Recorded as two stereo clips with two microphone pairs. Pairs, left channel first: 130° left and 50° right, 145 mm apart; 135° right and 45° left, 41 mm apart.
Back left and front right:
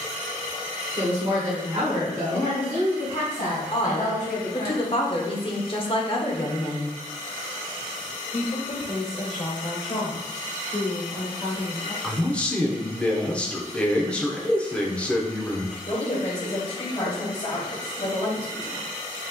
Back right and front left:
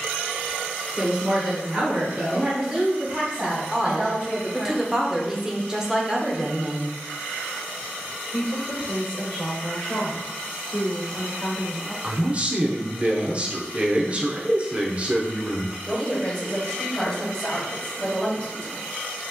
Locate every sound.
1.0 s a woman speaking: 25° right, 1.7 m
2.3 s a woman speaking: 115° left, 2.5 m
3.7 s a woman speaking: 115° left, 0.9 m
8.3 s a woman speaking: 165° left, 1.3 m
12.0 s a man speaking: 50° left, 0.8 m
15.8 s a woman speaking: 155° left, 2 m